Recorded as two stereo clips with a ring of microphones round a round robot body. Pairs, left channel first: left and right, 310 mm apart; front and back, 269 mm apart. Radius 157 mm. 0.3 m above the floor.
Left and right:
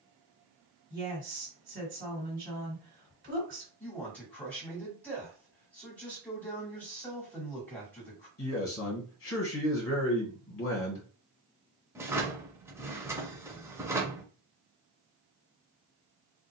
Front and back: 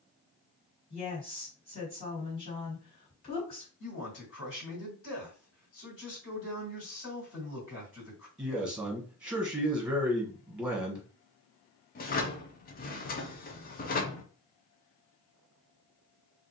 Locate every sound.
0.9 s a woman speaking: 50° right, 1.9 m
3.8 s a man speaking: 5° left, 2.0 m
8.4 s a man speaking: 95° left, 1.1 m
11.9 s a drawer: 15° right, 0.6 m